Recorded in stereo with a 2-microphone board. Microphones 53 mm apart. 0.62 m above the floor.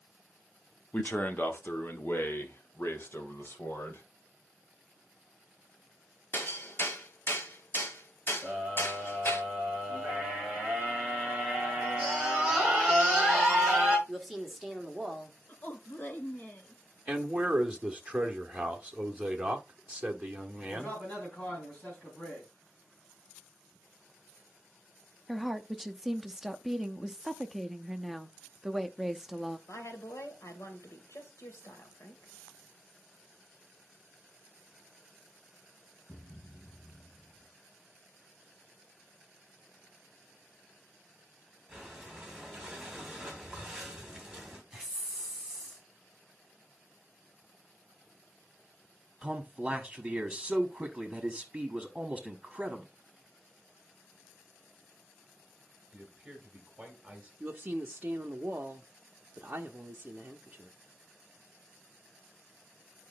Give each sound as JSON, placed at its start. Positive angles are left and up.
{"t": 0.9, "sound": "a man speaking", "side_deg": 35, "distance_m": 1.1}
{"t": 6.3, "sound": "hammering", "side_deg": 50, "distance_m": 1.4}
{"t": 8.4, "sound": "a scream", "side_deg": -15, "distance_m": 6.0}
{"t": 14.1, "sound": "a woman speaking", "side_deg": -5, "distance_m": 1.8}
{"t": 15.5, "sound": "a woman speaking", "side_deg": 35, "distance_m": 0.7}
{"t": 17.1, "sound": "a man speaking", "side_deg": -25, "distance_m": 1.4}
{"t": 20.7, "sound": "a man speaking", "side_deg": 10, "distance_m": 4.0}
{"t": 25.3, "sound": "a woman speaking", "side_deg": -10, "distance_m": 0.6}
{"t": 29.7, "sound": "a woman speaking", "side_deg": 75, "distance_m": 2.0}
{"t": 36.1, "sound": "a thud", "side_deg": 45, "distance_m": 2.0}
{"t": 41.7, "sound": "breathing", "side_deg": -15, "distance_m": 3.0}
{"t": 44.7, "sound": "a hiss", "side_deg": -10, "distance_m": 3.0}
{"t": 49.2, "sound": "a man speaking", "side_deg": -20, "distance_m": 1.3}
{"t": 55.9, "sound": "a man speaking", "side_deg": -15, "distance_m": 2.5}
{"t": 57.4, "sound": "a woman speaking", "side_deg": -35, "distance_m": 0.7}